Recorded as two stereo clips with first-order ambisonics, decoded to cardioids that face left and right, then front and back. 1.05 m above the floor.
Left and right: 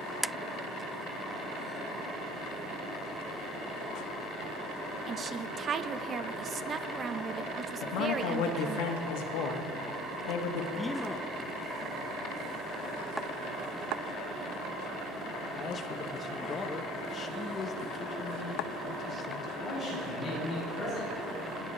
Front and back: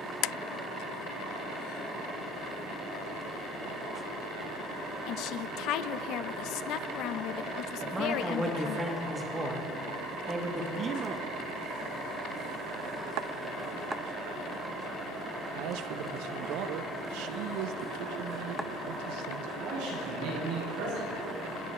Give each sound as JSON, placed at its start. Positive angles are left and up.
{"t": 5.1, "sound": "a woman speaking", "azimuth_deg": -25, "distance_m": 0.8}
{"t": 7.8, "sound": "a man speaking", "azimuth_deg": 95, "distance_m": 2.0}
{"t": 10.8, "sound": "a man speaking", "azimuth_deg": 155, "distance_m": 0.7}
{"t": 15.6, "sound": "a man speaking", "azimuth_deg": 155, "distance_m": 1.1}
{"t": 19.6, "sound": "a man speaking", "azimuth_deg": 160, "distance_m": 8.0}